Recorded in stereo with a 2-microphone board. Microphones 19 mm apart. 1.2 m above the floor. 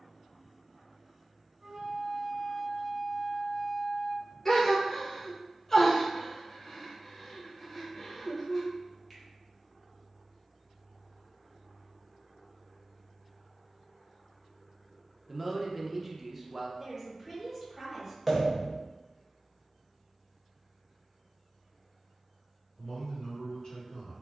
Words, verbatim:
The mode had been introduced while There's the prettiest prize. Among the number which I got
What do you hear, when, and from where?
1.6 s a flute: 55° right (ahead or behind), 0.7 m
4.5 s a gasp: 15° left (ahead or behind), 0.5 m
9.1 s a finger snap: 5° left (ahead or behind), 0.9 m
15.3 s a man speaking: 10° right (ahead or behind), 0.6 m
16.8 s a woman speaking: 5° right (ahead or behind), 1.3 m
18.3 s a pop: centre (ahead or behind), 0.6 m
22.8 s a man speaking: 50° left (ahead or behind), 1.3 m